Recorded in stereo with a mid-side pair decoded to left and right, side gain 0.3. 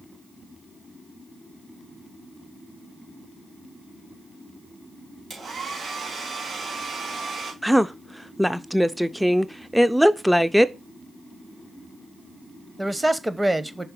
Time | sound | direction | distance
5.3 | a hair dryer | 70° right | 4.5 m
7.6 | a woman speaking | straight ahead | 0.5 m
12.8 | a man speaking | 15° right | 0.8 m